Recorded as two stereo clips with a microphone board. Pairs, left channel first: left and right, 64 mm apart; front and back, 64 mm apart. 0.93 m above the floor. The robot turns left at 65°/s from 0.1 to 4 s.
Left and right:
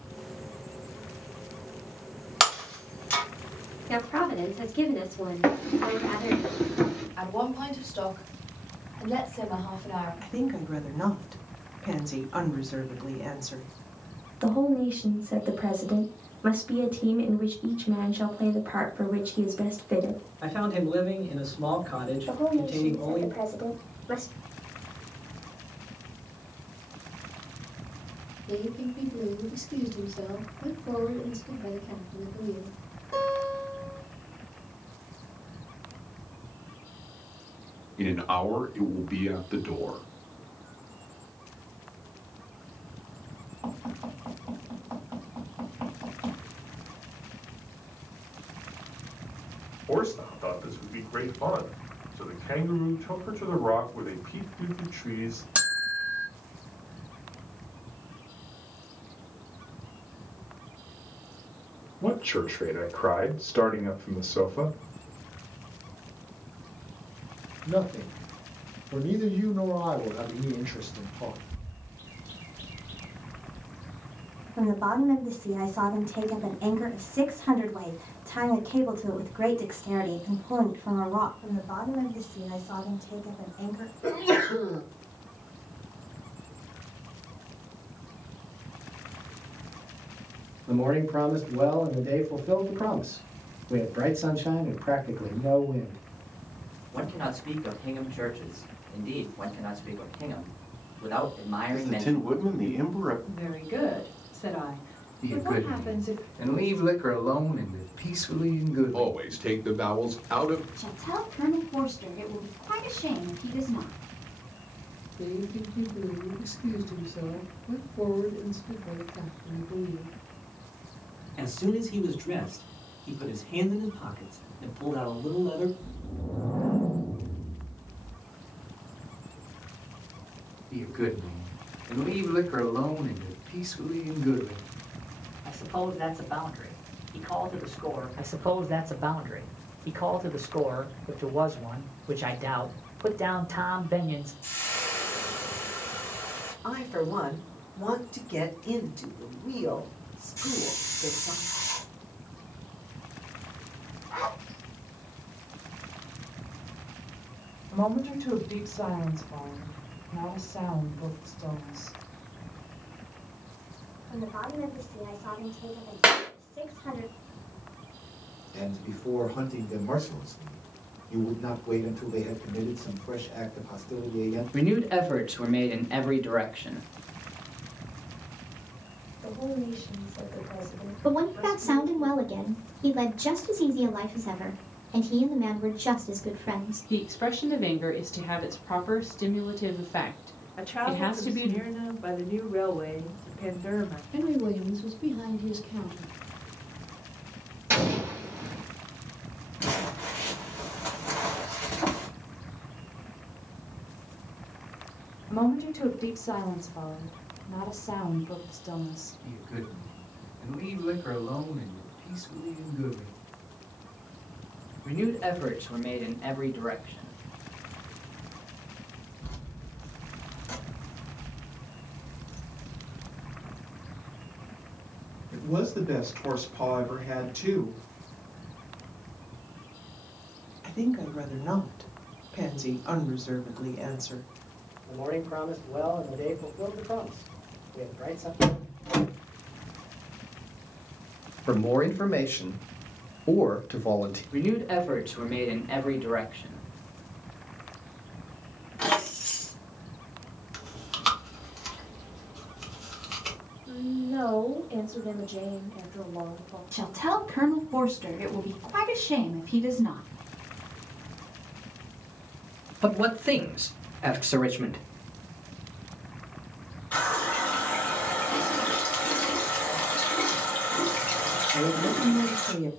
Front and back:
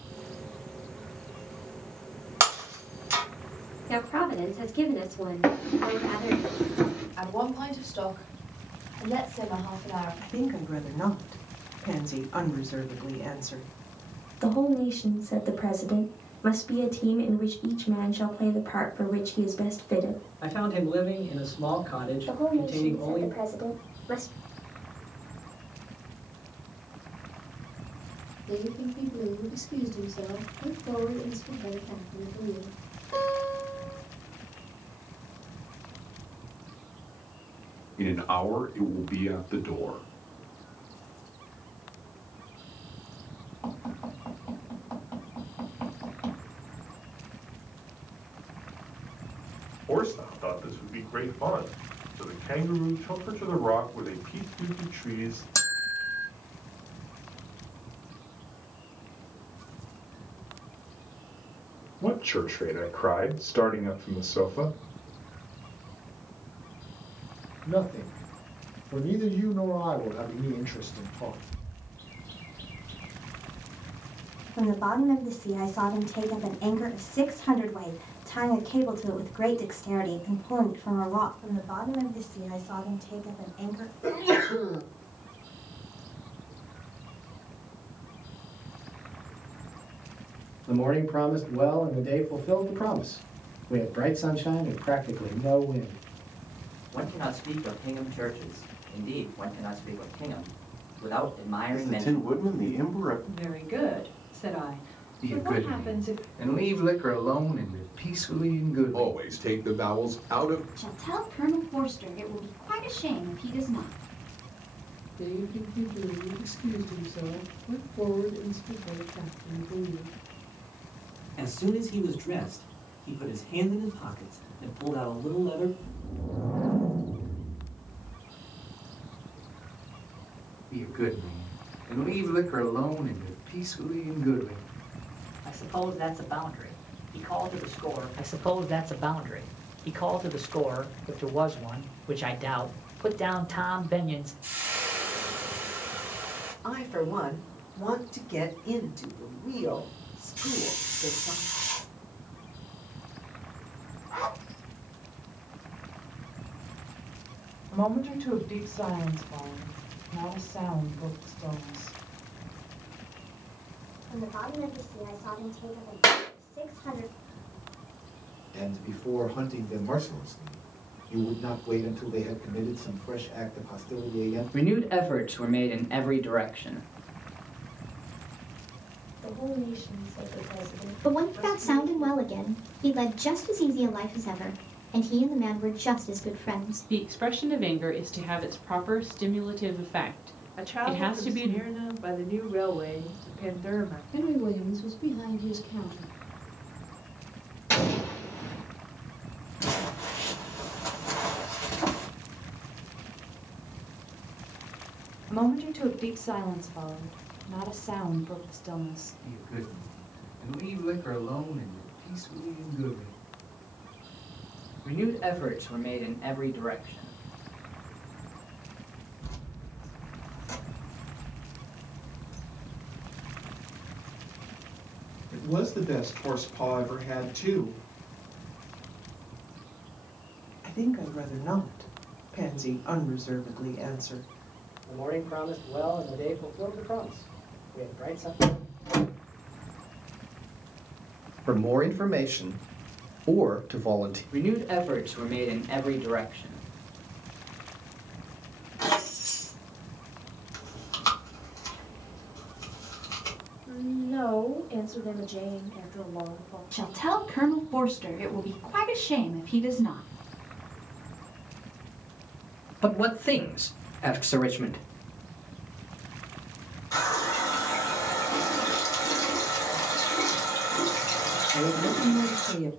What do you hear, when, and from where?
2.4 s breaking glass: 175° right, 0.9 m; by 3.2 s 130° left, 0.9 m
3.9 s a woman speaking: 35° left, 1.5 m; by 6.4 s 25° left, 1.5 m
5.4 s running footsteps: 40° left, 1.1 m; by 7.1 s 155° right, 0.9 m
7.2 s a woman speaking: 25° left, 1.8 m
10.2 s a woman speaking: straight ahead, 0.9 m
14.4 s a woman speaking: 30° right, 1.0 m
20.4 s a man speaking: 5° left, 1.5 m
22.3 s a woman speaking: 15° left, 1.5 m
28.5 s a woman speaking: 20° left, 1.6 m
33.1 s a guitar: 40° left, 1.3 m
38.0 s a man speaking: 5° right, 0.7 m
43.6 s tapping: 50° right, 1.4 m
49.9 s a man speaking: 50° left, 1.6 m
55.5 s a bell: 25° right, 0.7 m
62.0 s a man speaking: 30° left, 1.2 m
67.7 s a man speaking: 20° right, 0.6 m
71.5 s a bird: 45° right, 0.8 m
74.6 s a woman speaking: 35° right, 0.7 m
81.4 s a woman speaking: 85° left, 1.0 m
84.0 s a sneeze: 35° left, 1.5 m
90.7 s a man speaking: 60° right, 1.2 m
96.9 s a man speaking: 5° right, 1.3 m
101.7 s a man speaking: 5° left, 0.7 m
103.3 s a woman speaking: 70° left, 1.2 m
105.2 s a man speaking: 60° left, 1.4 m
108.9 s a man speaking: 165° right, 0.6 m
110.8 s a woman speaking: 80° left, 1.5 m
115.2 s a woman speaking: 45° left, 1.0 m
121.4 s a man speaking: 15° left, 1.4 m
125.8 s a whoosh: 60° left, 1.0 m
130.7 s a man speaking: 5° left, 1.4 m
135.4 s a man speaking: 5° left, 1.4 m
138.2 s a man speaking: 105° right, 0.6 m
144.4 s frying: 130° left, 0.6 m
146.6 s a woman speaking: 30° left, 1.2 m
150.4 s a hiss: 65° left, 1.0 m
154.1 s a zipper: 15° left, 1.9 m
157.7 s a woman speaking: 60° left, 1.5 m
164.1 s a woman speaking: 20° left, 1.9 m
166.0 s a clap: 20° right, 1.2 m
168.5 s a man speaking: 50° left, 1.4 m
174.5 s a man speaking: 25° right, 0.6 m
179.2 s a woman speaking: 20° left, 1.9 m
181.0 s a woman speaking: 50° right, 0.9 m
186.9 s a woman speaking: 115° left, 0.7 m
190.6 s a woman speaking: 115° left, 0.5 m
194.1 s a woman speaking: 15° right, 0.9 m
197.7 s an explosion: 40° right, 1.3 m
199.6 s crumpling: 30° left, 1.2 m
205.3 s a woman speaking: 70° left, 0.8 m
209.2 s a man speaking: 5° right, 1.5 m
214.8 s a man speaking: 35° left, 0.9 m
219.2 s keys jangling: 35° left, 0.8 m
225.3 s a man speaking: 50° right, 1.1 m
230.6 s a woman speaking: 5° left, 1.0 m
234.9 s a man speaking: 30° left, 1.6 m
238.4 s a door slam: 20° left, 1.3 m
241.5 s a man speaking: 135° left, 0.5 m
244.3 s a man speaking: 140° left, 0.7 m
248.8 s keys jangling: 15° left, 0.7 m
250.5 s chewing: 5° right, 0.8 m
253.7 s a woman speaking: 45° right, 0.8 m
256.7 s a woman speaking: 65° right, 1.2 m
262.8 s a man speaking: 40° right, 0.6 m
266.9 s a running tap: 25° left, 0.7 m
271.5 s a woman speaking: 70° right, 1.1 m